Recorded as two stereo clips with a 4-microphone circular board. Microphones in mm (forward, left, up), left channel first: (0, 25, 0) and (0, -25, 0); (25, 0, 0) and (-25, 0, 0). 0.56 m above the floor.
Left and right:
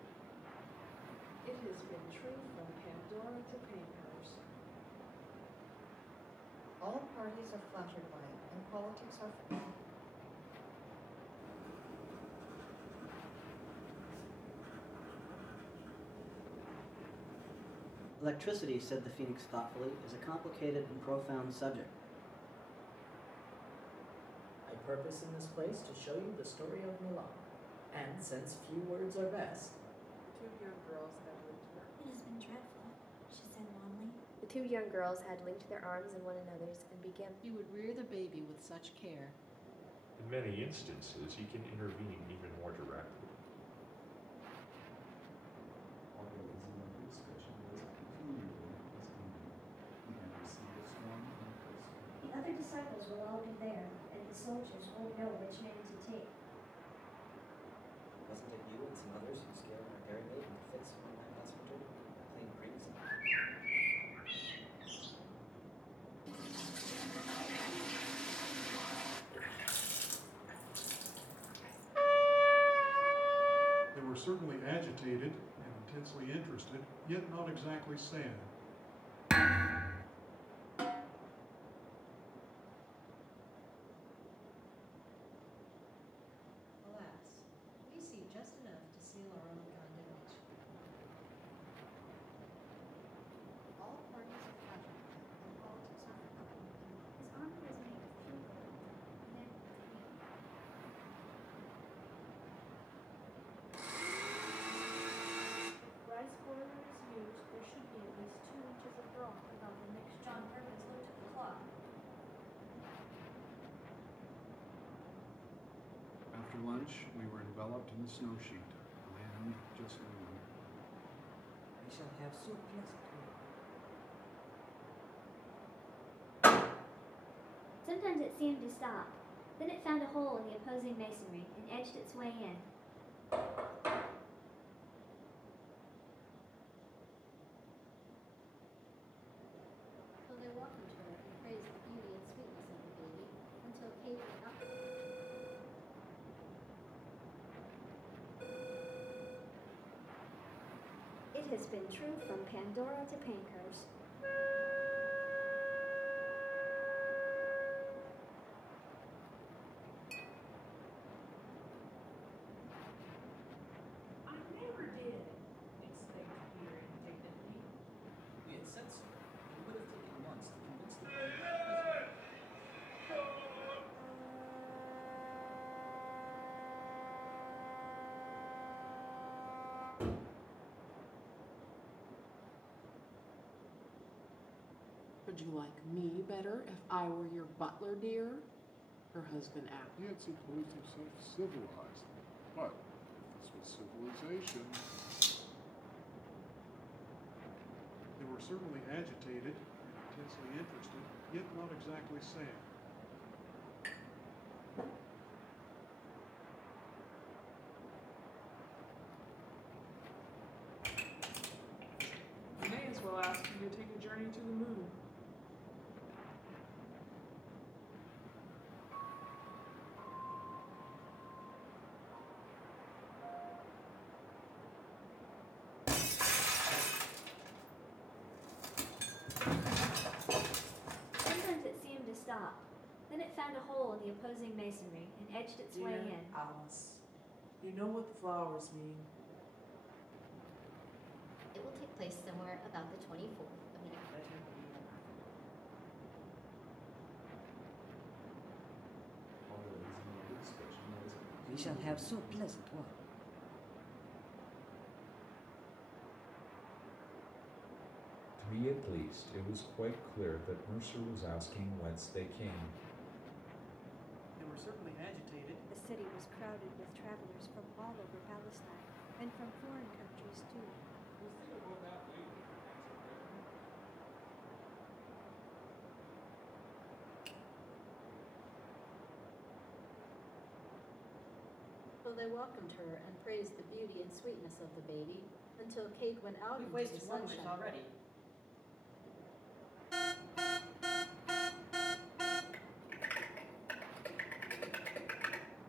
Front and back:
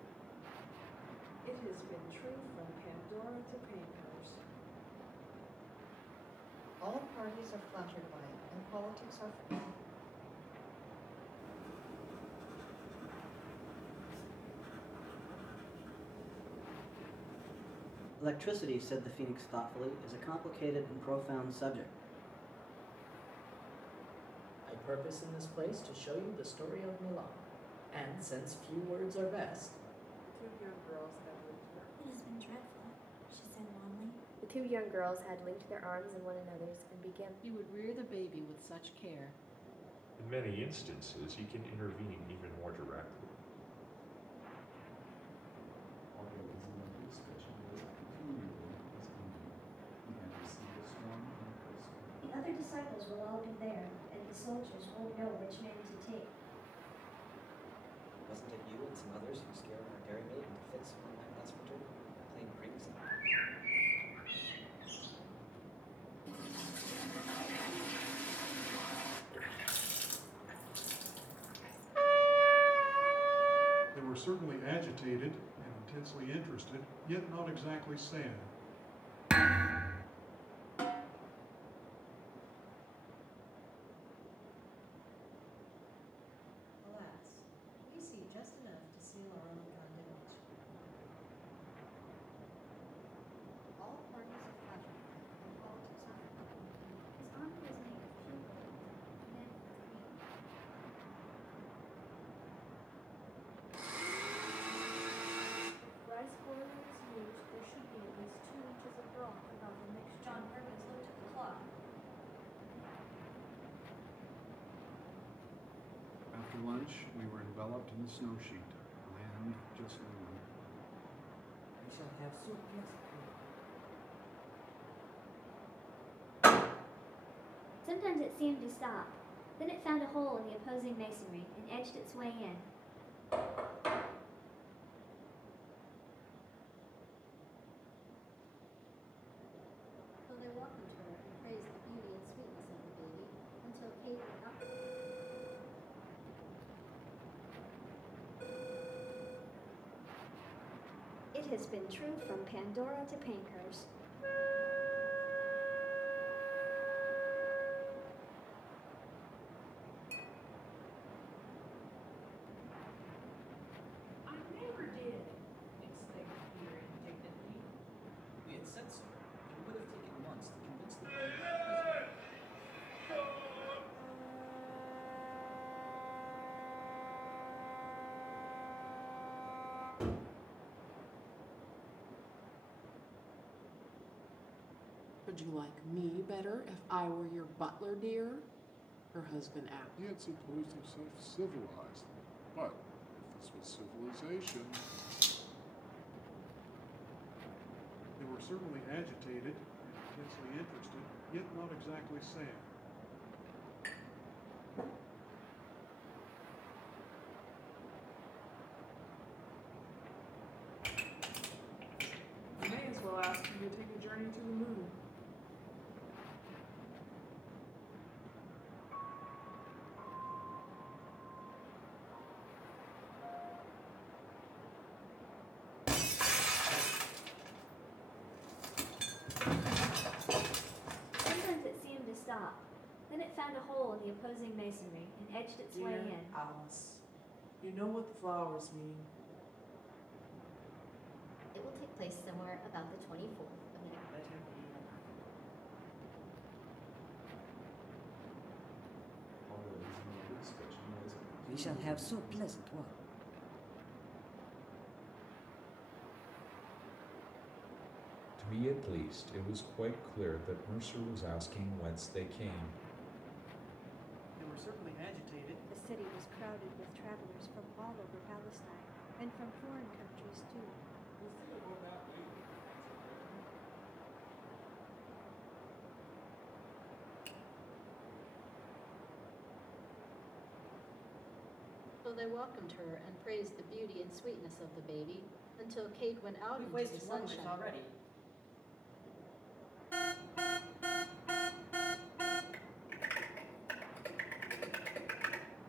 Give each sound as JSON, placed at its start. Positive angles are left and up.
{"t": 1.4, "sound": "a woman speaking", "azimuth_deg": -45, "distance_m": 4.0}
{"t": 6.8, "sound": "a woman speaking", "azimuth_deg": -115, "distance_m": 1.9}
{"t": 9.5, "sound": "a snare drum", "azimuth_deg": -115, "distance_m": 4.5}
{"t": 11.4, "sound": "writing", "azimuth_deg": -90, "distance_m": 2.5}
{"t": 18.2, "sound": "a man speaking", "azimuth_deg": -35, "distance_m": 1.3}
{"t": 24.6, "sound": "a man speaking", "azimuth_deg": -110, "distance_m": 1.5}
{"t": 30.3, "sound": "a woman speaking", "azimuth_deg": -10, "distance_m": 1.7}
{"t": 32.0, "sound": "a woman speaking", "azimuth_deg": 30, "distance_m": 1.8}
{"t": 34.4, "sound": "a woman speaking", "azimuth_deg": 165, "distance_m": 0.7}
{"t": 37.4, "sound": "a woman speaking", "azimuth_deg": -20, "distance_m": 0.9}
{"t": 40.2, "sound": "a man speaking", "azimuth_deg": -60, "distance_m": 1.8}
{"t": 46.1, "sound": "a man speaking", "azimuth_deg": -70, "distance_m": 4.5}
{"t": 52.2, "sound": "a woman speaking", "azimuth_deg": -105, "distance_m": 4.5}
{"t": 58.3, "sound": "a man speaking", "azimuth_deg": 65, "distance_m": 1.8}
{"t": 63.0, "sound": "a bird", "azimuth_deg": -20, "distance_m": 3.0}
{"t": 66.3, "sound": "a toilet flushing", "azimuth_deg": 20, "distance_m": 0.8}
{"t": 69.3, "sound": "a running tap", "azimuth_deg": 50, "distance_m": 1.1}
{"t": 72.0, "sound": "a trumpet", "azimuth_deg": -35, "distance_m": 1.1}
{"t": 73.9, "sound": "a man speaking", "azimuth_deg": -125, "distance_m": 2.5}
{"t": 79.3, "sound": "a thud", "azimuth_deg": -135, "distance_m": 0.5}
{"t": 80.8, "sound": "a snare drum", "azimuth_deg": -45, "distance_m": 2.0}
{"t": 86.8, "sound": "a woman speaking", "azimuth_deg": -20, "distance_m": 5.0}
{"t": 93.8, "sound": "a woman speaking", "azimuth_deg": -60, "distance_m": 3.5}
{"t": 97.2, "sound": "a woman speaking", "azimuth_deg": -65, "distance_m": 4.5}
{"t": 103.7, "sound": "a blender", "azimuth_deg": -125, "distance_m": 1.5}
{"t": 105.8, "sound": "a woman speaking", "azimuth_deg": -40, "distance_m": 3.0}
{"t": 110.2, "sound": "a woman speaking", "azimuth_deg": -110, "distance_m": 3.5}
{"t": 116.3, "sound": "a man speaking", "azimuth_deg": 145, "distance_m": 1.1}
{"t": 121.8, "sound": "a man speaking", "azimuth_deg": -5, "distance_m": 3.0}
{"t": 126.4, "sound": "a door slam", "azimuth_deg": 40, "distance_m": 2.0}
{"t": 127.8, "sound": "a woman speaking", "azimuth_deg": 60, "distance_m": 1.2}
{"t": 133.3, "sound": "knocking", "azimuth_deg": -80, "distance_m": 4.5}
{"t": 140.3, "sound": "a woman speaking", "azimuth_deg": -35, "distance_m": 3.0}
{"t": 144.6, "sound": "a phone ringing", "azimuth_deg": -40, "distance_m": 2.0}
{"t": 151.3, "sound": "a woman speaking", "azimuth_deg": 70, "distance_m": 1.3}
{"t": 154.2, "sound": "a flute", "azimuth_deg": 20, "distance_m": 1.6}
{"t": 160.1, "sound": "a clink", "azimuth_deg": 0, "distance_m": 1.1}
{"t": 164.3, "sound": "a woman speaking", "azimuth_deg": -115, "distance_m": 4.5}
{"t": 168.4, "sound": "a man speaking", "azimuth_deg": -120, "distance_m": 2.5}
{"t": 171.0, "sound": "singing", "azimuth_deg": -115, "distance_m": 2.0}
{"t": 173.9, "sound": "a flute", "azimuth_deg": -80, "distance_m": 4.0}
{"t": 180.0, "sound": "a gunshot", "azimuth_deg": -110, "distance_m": 1.7}
{"t": 185.3, "sound": "a woman speaking", "azimuth_deg": 120, "distance_m": 0.7}
{"t": 190.0, "sound": "a man speaking", "azimuth_deg": 70, "distance_m": 0.7}
{"t": 194.5, "sound": "a camera shutter", "azimuth_deg": -125, "distance_m": 1.6}
{"t": 198.2, "sound": "a man speaking", "azimuth_deg": 20, "distance_m": 0.7}
{"t": 203.8, "sound": "tapping", "azimuth_deg": -45, "distance_m": 2.5}
{"t": 210.8, "sound": "a pop", "azimuth_deg": -110, "distance_m": 1.5}
{"t": 212.6, "sound": "a woman speaking", "azimuth_deg": -15, "distance_m": 4.5}
{"t": 218.9, "sound": "a piano", "azimuth_deg": -75, "distance_m": 2.0}
{"t": 225.9, "sound": "breaking glass", "azimuth_deg": -110, "distance_m": 1.2}
{"t": 231.2, "sound": "a woman speaking", "azimuth_deg": 5, "distance_m": 1.1}
{"t": 235.7, "sound": "a woman speaking", "azimuth_deg": -60, "distance_m": 2.5}
{"t": 241.5, "sound": "a woman speaking", "azimuth_deg": -10, "distance_m": 1.6}
{"t": 244.1, "sound": "a man speaking", "azimuth_deg": -115, "distance_m": 2.0}
{"t": 249.5, "sound": "a man speaking", "azimuth_deg": -80, "distance_m": 4.5}
{"t": 251.5, "sound": "a man speaking", "azimuth_deg": -115, "distance_m": 0.6}
{"t": 258.4, "sound": "a man speaking", "azimuth_deg": 80, "distance_m": 2.5}
{"t": 264.4, "sound": "a man speaking", "azimuth_deg": -130, "distance_m": 1.8}
{"t": 265.7, "sound": "a woman speaking", "azimuth_deg": 155, "distance_m": 0.6}
{"t": 271.2, "sound": "a man speaking", "azimuth_deg": -40, "distance_m": 4.5}
{"t": 277.2, "sound": "a finger snap", "azimuth_deg": -20, "distance_m": 0.7}
{"t": 282.0, "sound": "a woman speaking", "azimuth_deg": 70, "distance_m": 1.4}
{"t": 286.6, "sound": "a man speaking", "azimuth_deg": -40, "distance_m": 2.5}
{"t": 289.9, "sound": "an alarm", "azimuth_deg": 10, "distance_m": 1.0}
{"t": 292.5, "sound": "typing on a keyboard", "azimuth_deg": 35, "distance_m": 2.0}